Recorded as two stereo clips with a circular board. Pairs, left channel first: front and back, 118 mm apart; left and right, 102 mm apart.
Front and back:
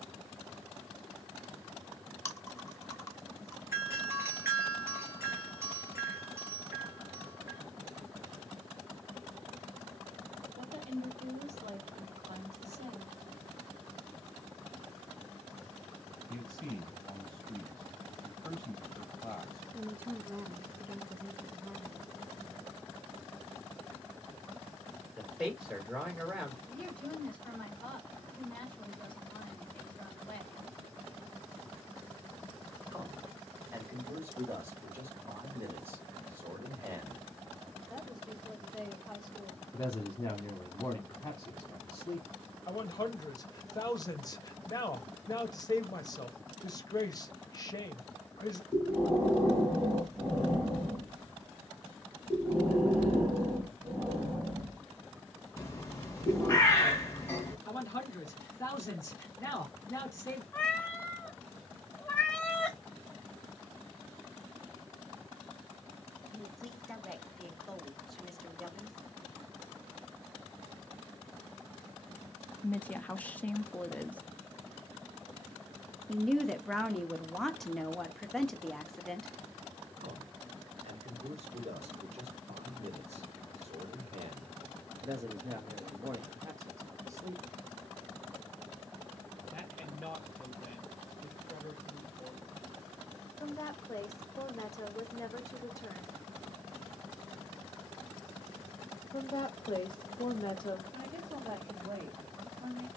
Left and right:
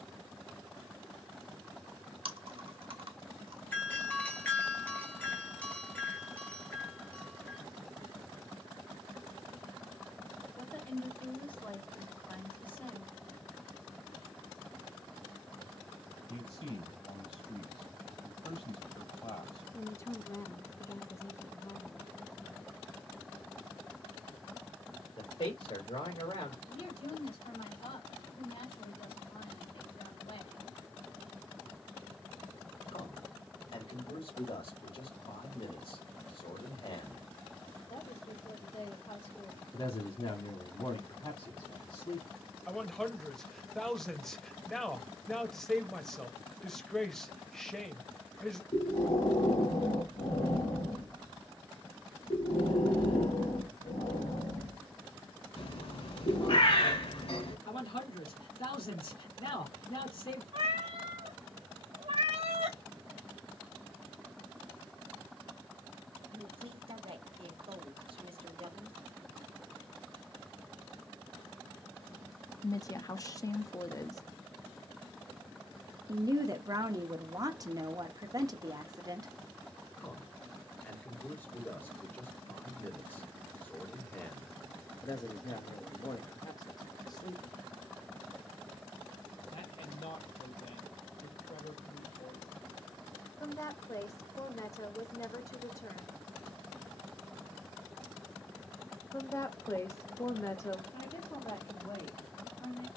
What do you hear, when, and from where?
2.2 s chewing: 65° right, 1.0 m
3.7 s a doorbell: 145° left, 1.6 m
10.6 s a woman speaking: 160° left, 1.5 m
16.3 s a man speaking: 85° left, 2.5 m
19.7 s a woman speaking: 120° left, 0.7 m
25.2 s a man speaking: 100° left, 2.5 m
26.7 s a woman speaking: 80° left, 2.5 m
32.9 s a man speaking: 110° left, 2.5 m
37.9 s a woman speaking: 95° left, 2.5 m
39.7 s a man speaking: 60° left, 1.6 m
42.7 s a man speaking: 5° left, 0.9 m
48.7 s breathing: 100° left, 2.0 m
55.6 s a bird: 65° left, 2 m
57.7 s a man speaking: 65° left, 2 m
60.5 s a cat meowing: 80° right, 1.1 m
66.3 s a woman speaking: 90° right, 1.2 m
72.6 s a woman speaking: 70° left, 0.5 m
76.1 s a woman speaking: 85° right, 0.8 m
80.0 s a man speaking: 160° left, 1.4 m
85.0 s a man speaking: 125° left, 0.7 m
89.5 s a man speaking: 80° left, 1.8 m
93.4 s a woman speaking: 50° left, 1.0 m
99.1 s a woman speaking: 35° left, 0.7 m
100.9 s a woman speaking: 130° left, 1.6 m